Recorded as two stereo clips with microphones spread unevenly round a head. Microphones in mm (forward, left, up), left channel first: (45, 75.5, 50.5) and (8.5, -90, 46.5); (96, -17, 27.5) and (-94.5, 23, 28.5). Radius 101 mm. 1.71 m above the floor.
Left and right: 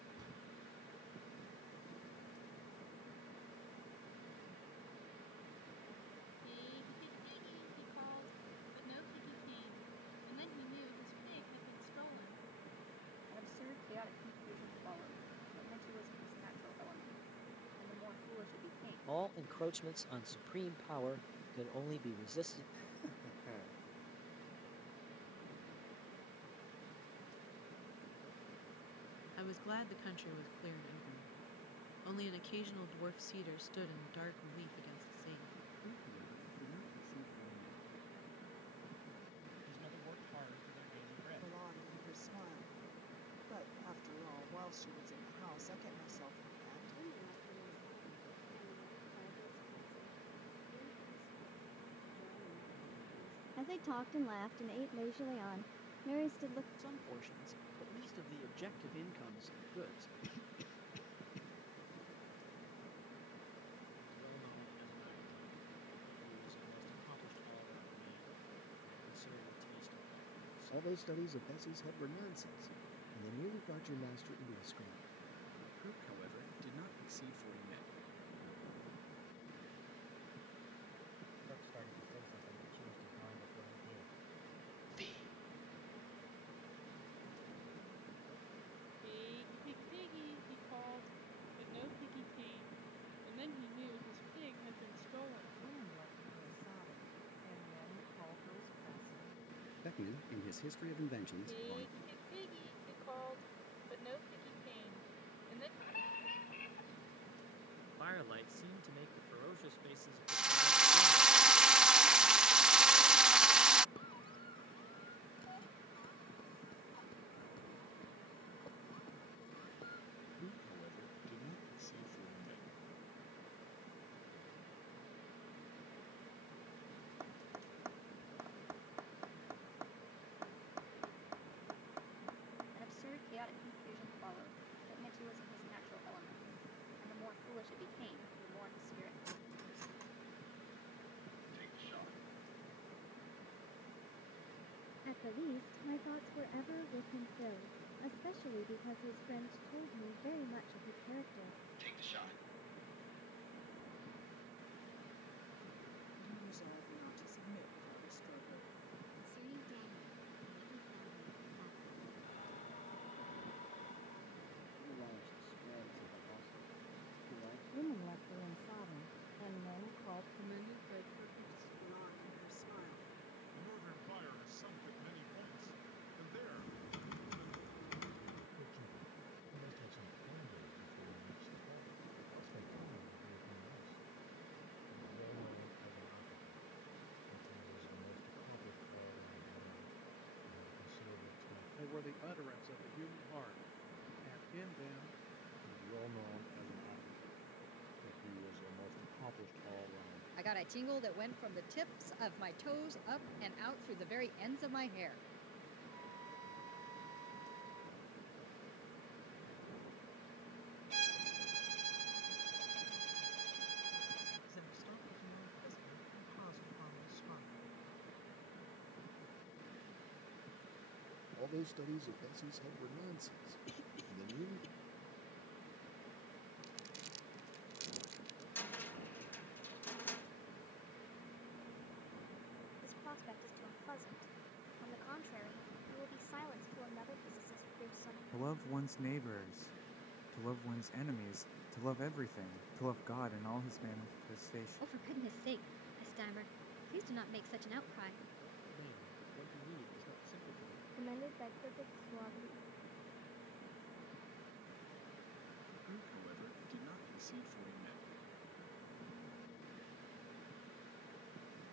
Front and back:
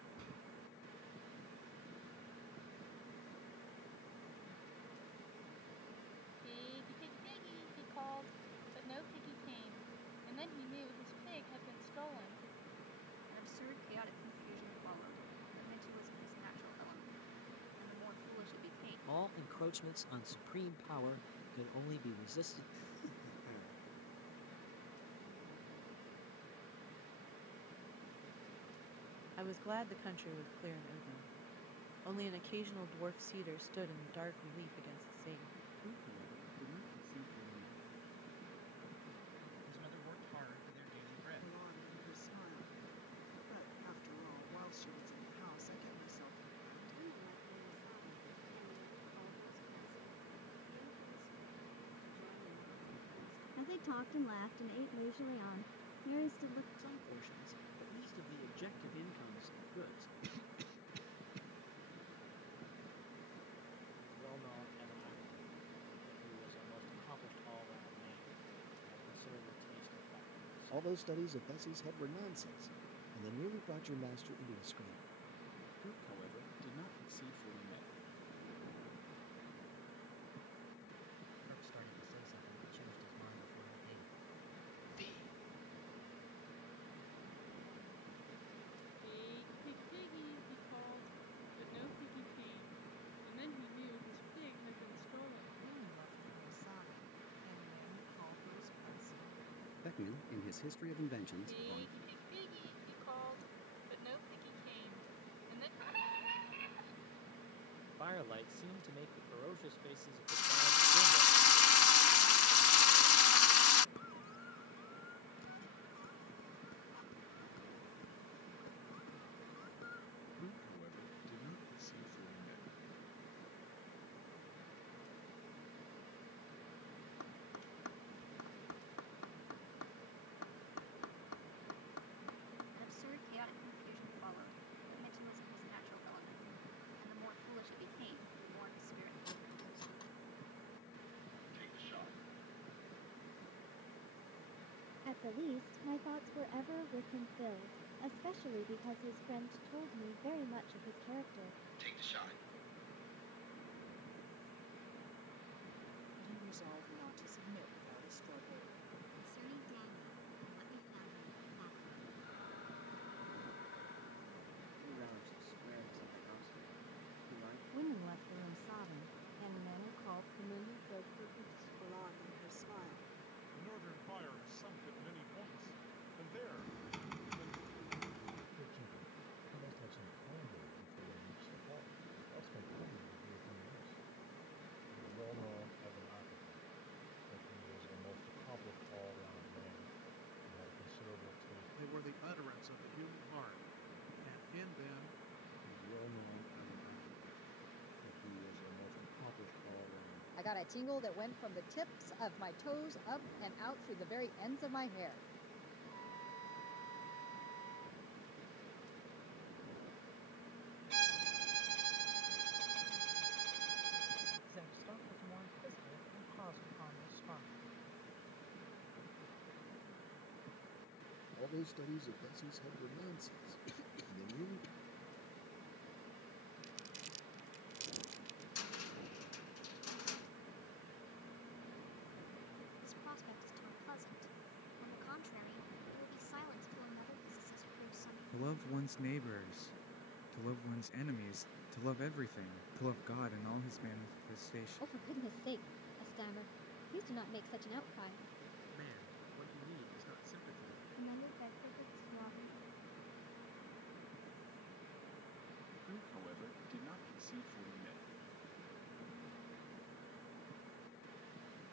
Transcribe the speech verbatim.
Piggy, piggy, piggy, he called, but no piggy came, and then he knew his pig had been stolen. An absurd, chaotic confusion followed, and Minty was in his natural element, and the more foolish it became. All encroachments on supreme power could only be resisted. I was glad the country was clear and open. Only an occasional dwarf cedar stood in dark relief against the sea. His mother worked hard for their daily bread. Milani with her smile. But after all, while she was in the house, I kept myself in hand. As they talked and laughed and ate leisurely on, Mary stood looking. Some portions, at least of the objective incomes of goods. Well known as an architect, he was a most accomplished all-round man and had considerable taste and background. All those studies of Bessie's head were nonsense, and they merely brought your master into a scrape. The group, however, did not exceed forty men. Brooks started to say something, but changed his mind before he did. Piggy, piggy, piggy, he called, but no piggy came, and then he knew his pig had been stolen. Green left no sign, and men called for his quest. Beckman, in his History of Inventions, Piggy, vol- piggy, piggy, he called, but no piggy came, and then... Firelight seemed to make the ferocious faces of the crowd The group, however, did not exceed forty men. An absurd, chaotic confusion followed, but Minty was in his natural element, and the more foolish it became, the more his spirit grew. Take the shot. At the least, my thoughts were ever with him filled, especially because his friend told me very much of his character. Take the shot. But he resolved not to submit without a struggle. Concerning Daniel and what he found in the sepulchre. Any relative squareness of the houses? He liked. Women left the room sobbing, and men called. The men who begged for peace. Milani in her smile. The northern fire is sunk at many points, and there... Look, Jiggy, I must have some plan ready before we reach the hall, else my coming will be of no use. He was well known as an architect, but he was a most accomplished all-round man and had a considerable taste. They were the utterance of the human heart, and in them... He was well known as an architect, but he was a most accomplished all-round. I got a tingle that went from the tips of my toes up and out through the very ends of my hair. Zegstock was more inquisitive and paused upon the spot. All those studies of Bessie's head were nonsense, and they merely... This prospect is too unpleasant. On the contrary, it will be silence till another physicist proves some... To love one's neighbors, to love one's enemies, to love everything, to love God in all his manifestations. Oh, for goodness sake, I stammered. Please do not make such an outcry. Ma'am, what you need is not sympathy. Amended by perfect suavity. The group, however, did not exceed forty men.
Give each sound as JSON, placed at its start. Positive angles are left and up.
{"t": 0.2, "sound": "a door slam", "azimuth_deg": -175}
{"t": 6.4, "sound": "a woman speaking", "azimuth_deg": 75}
{"t": 13.3, "sound": "a woman speaking", "azimuth_deg": 180}
{"t": 19.1, "sound": "a man speaking", "azimuth_deg": -10}
{"t": 22.7, "sound": "laughter", "azimuth_deg": -5}
{"t": 29.4, "sound": "a woman speaking", "azimuth_deg": 90}
{"t": 35.8, "sound": "a man speaking", "azimuth_deg": 100}
{"t": 39.7, "sound": "a man speaking", "azimuth_deg": -155}
{"t": 41.4, "sound": "a woman speaking", "azimuth_deg": -30}
{"t": 46.9, "sound": "a woman speaking", "azimuth_deg": 140}
{"t": 53.6, "sound": "a woman speaking", "azimuth_deg": -10}
{"t": 56.8, "sound": "a man speaking", "azimuth_deg": -10}
{"t": 60.2, "sound": "a cough", "azimuth_deg": 130}
{"t": 64.0, "sound": "a man speaking", "azimuth_deg": 70}
{"t": 70.7, "sound": "a man speaking", "azimuth_deg": 110}
{"t": 75.8, "sound": "a man speaking", "azimuth_deg": -80}
{"t": 81.5, "sound": "a man speaking", "azimuth_deg": 175}
{"t": 84.9, "sound": "whispering", "azimuth_deg": -15}
{"t": 89.0, "sound": "a woman speaking", "azimuth_deg": -50}
{"t": 95.6, "sound": "a woman speaking", "azimuth_deg": 160}
{"t": 99.8, "sound": "a man speaking", "azimuth_deg": 35}
{"t": 101.5, "sound": "a woman speaking", "azimuth_deg": 160}
{"t": 105.8, "sound": "a scream", "azimuth_deg": 125}
{"t": 108.0, "sound": "a man speaking", "azimuth_deg": -125}
{"t": 110.3, "sound": "a drill", "azimuth_deg": -15}
{"t": 114.0, "sound": "a scream", "azimuth_deg": 15}
{"t": 120.4, "sound": "a man speaking", "azimuth_deg": 25}
{"t": 127.2, "sound": "tapping", "azimuth_deg": -30}
{"t": 132.8, "sound": "a woman speaking", "azimuth_deg": 165}
{"t": 139.2, "sound": "cutlery clinking", "azimuth_deg": -45}
{"t": 141.5, "sound": "a man speaking", "azimuth_deg": -145}
{"t": 145.1, "sound": "a woman speaking", "azimuth_deg": 115}
{"t": 151.8, "sound": "a man speaking", "azimuth_deg": -155}
{"t": 156.2, "sound": "a woman speaking", "azimuth_deg": 115}
{"t": 159.2, "sound": "a woman speaking", "azimuth_deg": -165}
{"t": 162.2, "sound": "a scream", "azimuth_deg": 30}
{"t": 164.8, "sound": "a man speaking", "azimuth_deg": 135}
{"t": 167.7, "sound": "a woman speaking", "azimuth_deg": 145}
{"t": 170.3, "sound": "a woman speaking", "azimuth_deg": -85}
{"t": 171.8, "sound": "a woman speaking", "azimuth_deg": 95}
{"t": 173.5, "sound": "a man speaking", "azimuth_deg": -100}
{"t": 176.6, "sound": "typing on a keyboard", "azimuth_deg": 80}
{"t": 178.6, "sound": "a man speaking", "azimuth_deg": -130}
{"t": 184.9, "sound": "a man speaking", "azimuth_deg": 75}
{"t": 191.8, "sound": "a man speaking", "azimuth_deg": 160}
{"t": 195.6, "sound": "a man speaking", "azimuth_deg": -50}
{"t": 200.4, "sound": "a woman speaking", "azimuth_deg": -80}
{"t": 205.8, "sound": "a trumpet", "azimuth_deg": -175}
{"t": 210.9, "sound": "a violin", "azimuth_deg": -160}
{"t": 214.5, "sound": "a woman speaking", "azimuth_deg": 85}
{"t": 221.4, "sound": "a man speaking", "azimuth_deg": -60}
{"t": 223.7, "sound": "a cough", "azimuth_deg": 25}
{"t": 226.6, "sound": "crumpling", "azimuth_deg": -140}
{"t": 228.6, "sound": "a cupboard door", "azimuth_deg": 0}
{"t": 232.8, "sound": "a woman speaking", "azimuth_deg": 0}
{"t": 238.3, "sound": "a man speaking", "azimuth_deg": 5}
{"t": 244.8, "sound": "a woman speaking", "azimuth_deg": -80}
{"t": 248.7, "sound": "a man speaking", "azimuth_deg": 140}
{"t": 250.9, "sound": "a woman speaking", "azimuth_deg": -20}
{"t": 255.8, "sound": "a man speaking", "azimuth_deg": -110}